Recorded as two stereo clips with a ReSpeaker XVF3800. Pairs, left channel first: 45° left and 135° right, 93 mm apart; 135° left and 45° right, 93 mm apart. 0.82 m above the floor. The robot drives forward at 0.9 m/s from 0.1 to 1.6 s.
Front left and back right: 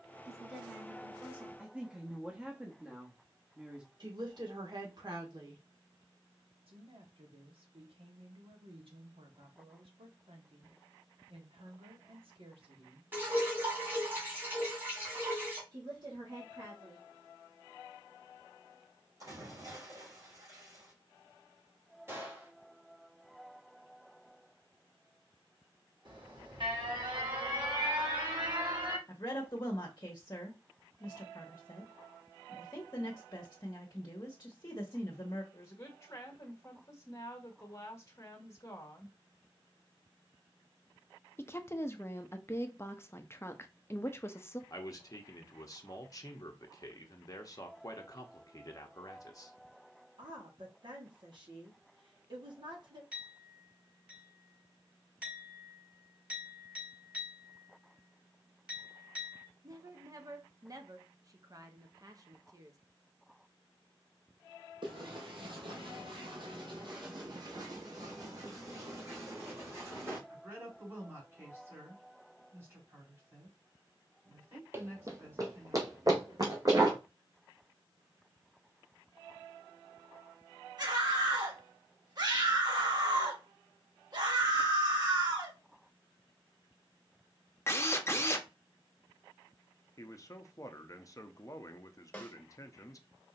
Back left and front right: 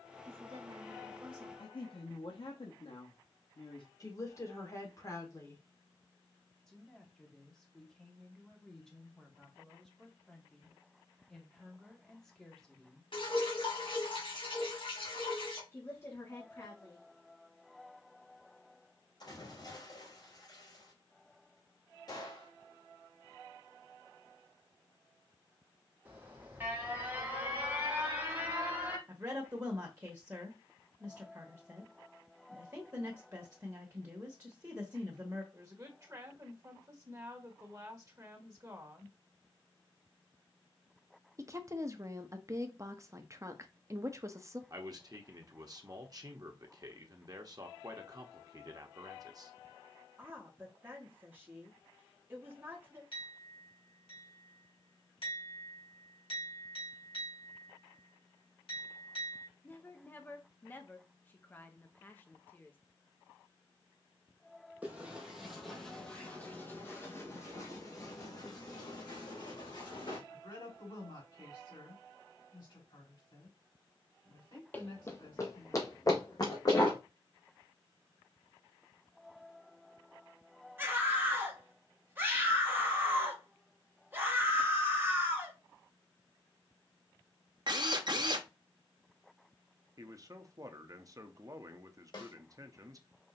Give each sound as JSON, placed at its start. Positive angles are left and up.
{"t": 0.2, "sound": "a woman speaking", "azimuth_deg": -50, "distance_m": 2.5}
{"t": 1.6, "sound": "a woman speaking", "azimuth_deg": 145, "distance_m": 1.0}
{"t": 4.0, "sound": "a woman speaking", "azimuth_deg": -170, "distance_m": 1.8}
{"t": 6.7, "sound": "a woman speaking", "azimuth_deg": -140, "distance_m": 1.5}
{"t": 13.1, "sound": "dripping", "azimuth_deg": 155, "distance_m": 2.5}
{"t": 15.7, "sound": "a woman speaking", "azimuth_deg": -165, "distance_m": 1.7}
{"t": 19.2, "sound": "a splash", "azimuth_deg": 175, "distance_m": 4.0}
{"t": 22.1, "sound": "a gunshot", "azimuth_deg": 165, "distance_m": 1.9}
{"t": 26.1, "sound": "an alarm", "azimuth_deg": -110, "distance_m": 1.6}
{"t": 29.1, "sound": "a woman speaking", "azimuth_deg": 0, "distance_m": 1.2}
{"t": 35.5, "sound": "a woman speaking", "azimuth_deg": -5, "distance_m": 1.3}
{"t": 41.4, "sound": "a woman speaking", "azimuth_deg": -5, "distance_m": 0.7}
{"t": 44.7, "sound": "a man speaking", "azimuth_deg": -5, "distance_m": 0.9}
{"t": 50.2, "sound": "a woman speaking", "azimuth_deg": -110, "distance_m": 1.7}
{"t": 53.1, "sound": "a clink", "azimuth_deg": 145, "distance_m": 3.5}
{"t": 59.6, "sound": "a woman speaking", "azimuth_deg": -165, "distance_m": 0.9}
{"t": 64.8, "sound": "footsteps", "azimuth_deg": -120, "distance_m": 1.6}
{"t": 70.3, "sound": "a woman speaking", "azimuth_deg": 165, "distance_m": 3.5}
{"t": 74.7, "sound": "running footsteps", "azimuth_deg": -170, "distance_m": 0.9}
{"t": 80.8, "sound": "a scream", "azimuth_deg": -110, "distance_m": 1.8}
{"t": 87.7, "sound": "a drill", "azimuth_deg": -15, "distance_m": 0.7}
{"t": 90.0, "sound": "a man speaking", "azimuth_deg": 0, "distance_m": 0.7}
{"t": 92.1, "sound": "a snare drum", "azimuth_deg": 120, "distance_m": 1.4}